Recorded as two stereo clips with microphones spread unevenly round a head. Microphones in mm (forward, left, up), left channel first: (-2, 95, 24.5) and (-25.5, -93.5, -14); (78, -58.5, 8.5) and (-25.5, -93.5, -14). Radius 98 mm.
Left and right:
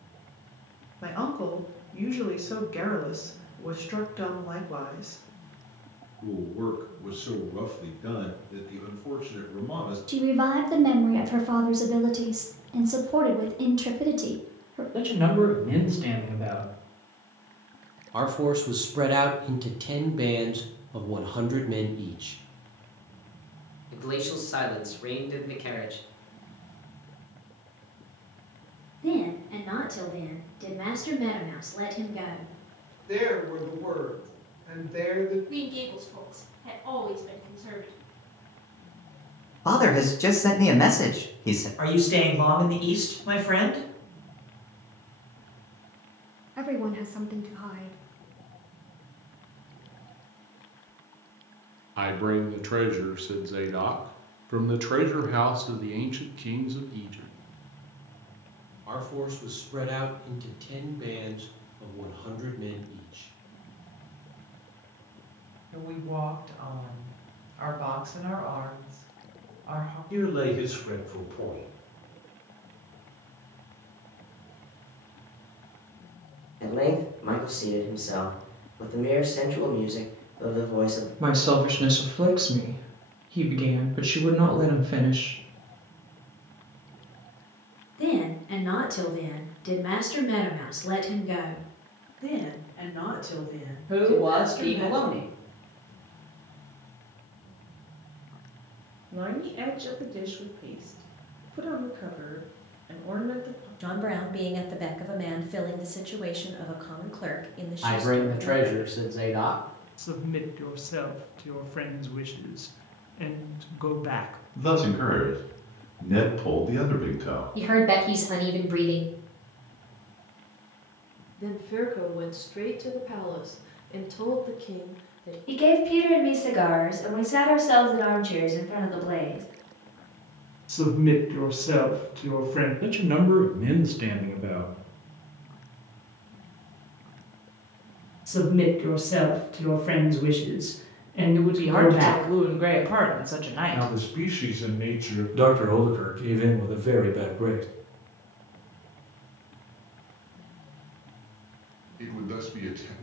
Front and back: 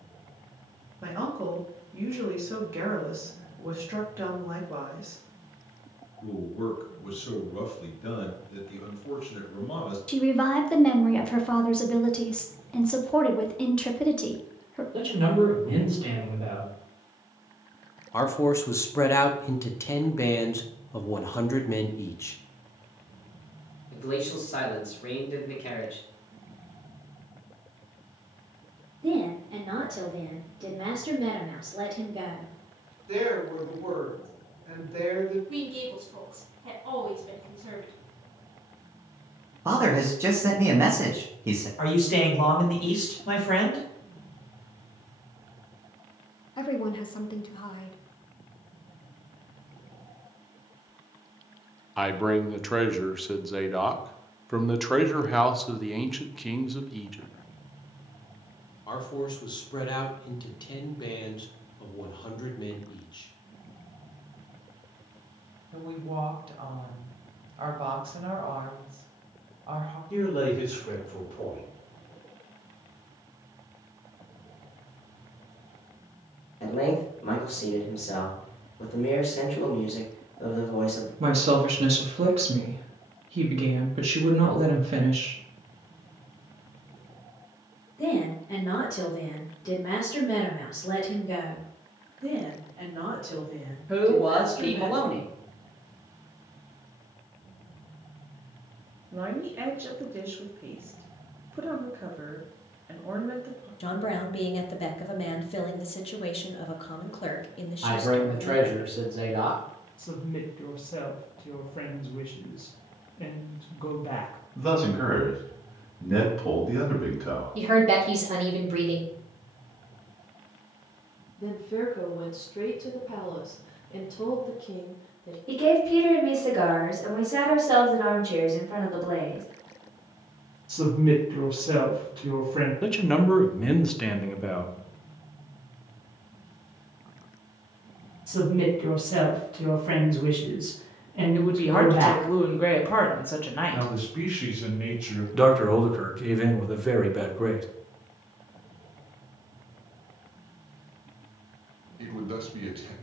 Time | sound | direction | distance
1.0 | a woman speaking | 170° left | 0.9 m
6.2 | a man speaking | straight ahead | 1.2 m
10.1 | a woman speaking | 75° right | 0.6 m
14.9 | a man speaking | 175° right | 1.4 m
18.1 | a man speaking | 50° right | 0.5 m
23.9 | a man speaking | 60° left | 0.9 m
29.0 | a woman speaking | 155° left | 1.2 m
33.1 | a woman speaking | 155° right | 1.5 m
35.5 | a woman speaking | 160° right | 1.8 m
39.6 | a man speaking | 165° left | 0.6 m
41.8 | a man speaking | 40° left | 1.3 m
46.6 | a woman speaking | 25° right | 0.5 m
52.0 | a man speaking | 75° right | 0.5 m
58.9 | a man speaking | 35° right | 0.8 m
65.7 | a woman speaking | 135° right | 0.9 m
70.1 | a man speaking | 70° left | 1.2 m
76.6 | a man speaking | 35° left | 1.3 m
81.2 | a woman speaking | 160° right | 0.6 m
88.0 | a woman speaking | 90° left | 1.1 m
92.2 | a woman speaking | 140° left | 1.2 m
93.9 | a man speaking | 100° right | 0.7 m
99.1 | a woman speaking | 125° right | 0.6 m
103.8 | a woman speaking | 15° right | 0.7 m
107.8 | a man speaking | 165° right | 1.7 m
110.0 | a woman speaking | 85° left | 0.5 m
114.5 | a man speaking | 130° left | 0.9 m
117.5 | a woman speaking | 175° right | 1.1 m
121.4 | a woman speaking | 75° left | 0.8 m
125.5 | a woman speaking | 140° left | 1.6 m
130.7 | a woman speaking | 145° left | 1.9 m
132.8 | a man speaking | 75° right | 0.6 m
138.3 | a woman speaking | 140° left | 1.8 m
141.3 | a woman speaking | 55° right | 0.6 m
143.7 | a man speaking | 165° left | 0.8 m
145.3 | a man speaking | 90° right | 0.7 m
152.0 | a man speaking | 140° right | 1.0 m